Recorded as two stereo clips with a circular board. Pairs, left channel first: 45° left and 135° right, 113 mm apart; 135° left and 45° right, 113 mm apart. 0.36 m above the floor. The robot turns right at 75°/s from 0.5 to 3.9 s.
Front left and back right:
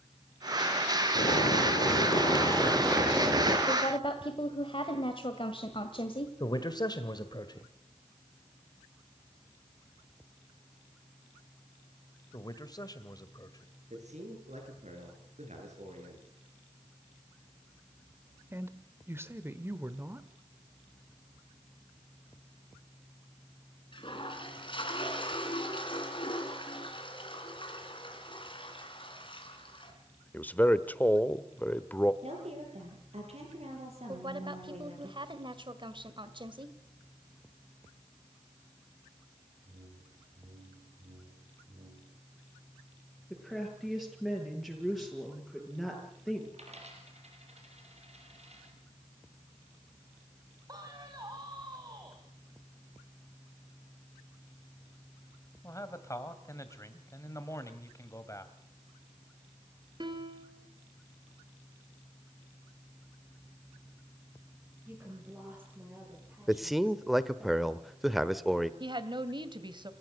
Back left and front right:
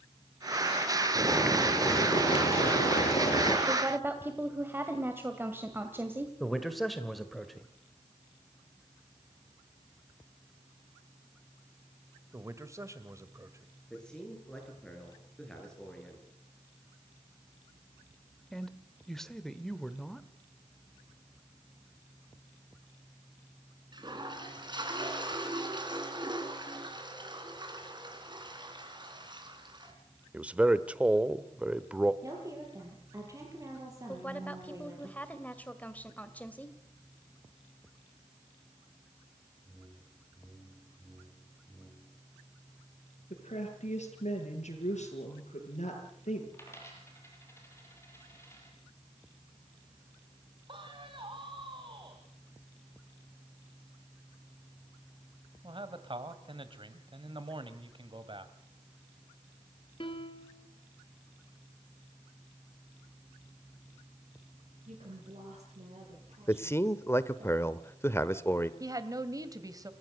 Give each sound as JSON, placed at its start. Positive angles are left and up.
{"t": 1.1, "sound": "boiling", "azimuth_deg": 5, "distance_m": 4.5}
{"t": 3.7, "sound": "a woman speaking", "azimuth_deg": 5, "distance_m": 1.7}
{"t": 6.4, "sound": "a man speaking", "azimuth_deg": 45, "distance_m": 1.6}
{"t": 12.3, "sound": "a man speaking", "azimuth_deg": 5, "distance_m": 1.7}
{"t": 13.9, "sound": "a man speaking", "azimuth_deg": -140, "distance_m": 7.0}
{"t": 18.5, "sound": "a woman speaking", "azimuth_deg": -145, "distance_m": 1.3}
{"t": 23.9, "sound": "a toilet flushing", "azimuth_deg": 5, "distance_m": 3.5}
{"t": 30.3, "sound": "a man speaking", "azimuth_deg": 10, "distance_m": 0.8}
{"t": 32.2, "sound": "a woman speaking", "azimuth_deg": -110, "distance_m": 9.0}
{"t": 34.1, "sound": "a woman speaking", "azimuth_deg": -155, "distance_m": 1.8}
{"t": 39.6, "sound": "a whoosh", "azimuth_deg": -140, "distance_m": 5.5}
{"t": 43.3, "sound": "a woman speaking", "azimuth_deg": 135, "distance_m": 6.5}
{"t": 46.5, "sound": "a dropped coin", "azimuth_deg": -155, "distance_m": 5.0}
{"t": 50.7, "sound": "a man speaking", "azimuth_deg": -80, "distance_m": 2.5}
{"t": 55.6, "sound": "a man speaking", "azimuth_deg": -15, "distance_m": 1.9}
{"t": 60.0, "sound": "a piano", "azimuth_deg": 175, "distance_m": 1.7}
{"t": 64.9, "sound": "a woman speaking", "azimuth_deg": -60, "distance_m": 8.5}
{"t": 66.5, "sound": "a man speaking", "azimuth_deg": 135, "distance_m": 0.9}
{"t": 68.8, "sound": "a woman speaking", "azimuth_deg": -95, "distance_m": 1.8}